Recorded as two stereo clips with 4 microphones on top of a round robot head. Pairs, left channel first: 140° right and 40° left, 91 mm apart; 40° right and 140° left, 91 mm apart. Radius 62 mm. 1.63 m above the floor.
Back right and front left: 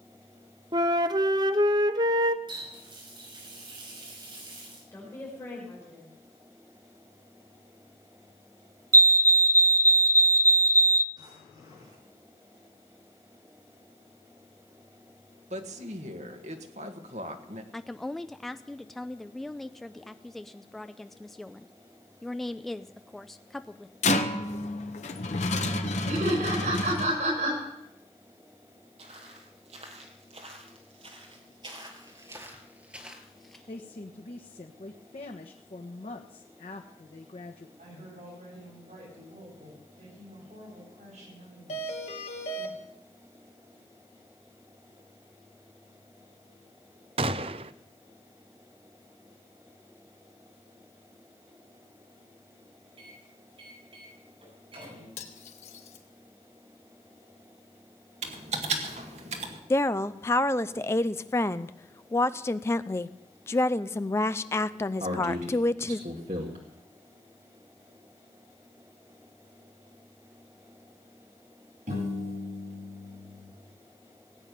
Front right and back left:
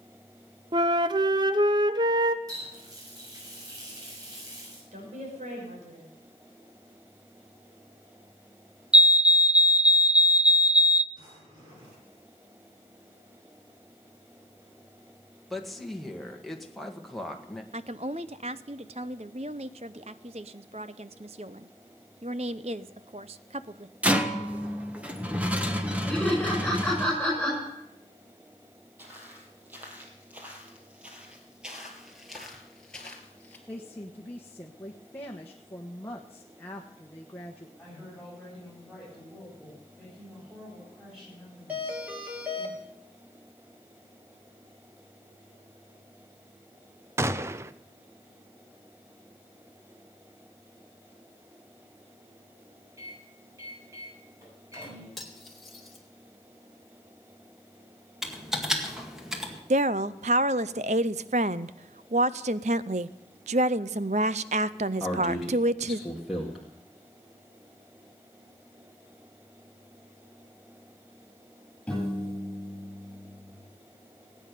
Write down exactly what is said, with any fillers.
Don't be afraid, my dear. Let's see here. It's five o'clock. I come only to ask you to tell me the real nature of the accusations brought against Miss Yolen. Your name is, of course, coupled with it. They seem to be simply famished for months after they graduate. I heard already on flight to Louisville, making a horrible crash in memories. Daryl, powerless to aid his friend, watched intently, dreading some rash act on his Our part, to which his... fulfilled.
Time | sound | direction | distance
0.7 | a flute | 90° left | 0.7 m
2.5 | a running tap | 85° left | 6.5 m
4.9 | a woman speaking | 150° left | 6 m
8.9 | a fire alarm | 65° left | 0.5 m
11.2 | a drawer | 95° left | 7.5 m
15.5 | a woman speaking | 50° left | 1.9 m
17.7 | a woman speaking | 130° left | 0.5 m
24.0 | a rattle | 140° right | 1.5 m
26.1 | laughter | 45° left | 8.5 m
29.0 | footsteps | 70° left | 3 m
33.7 | a woman speaking | 110° right | 1.3 m
37.8 | a woman speaking | 55° left | 9 m
41.7 | a doorbell | 145° right | 3.5 m
47.2 | a gunshot | 75° left | 0.5 m
53.0 | a microwave | 80° left | 7.5 m
55.2 | cutlery clinking | 130° right | 2.5 m
58.2 | typing on a keyboard | 55° left | 2 m
59.7 | a woman speaking | 155° left | 0.5 m
65.0 | a man speaking | 50° left | 2 m
71.9 | a piano | 40° left | 10 m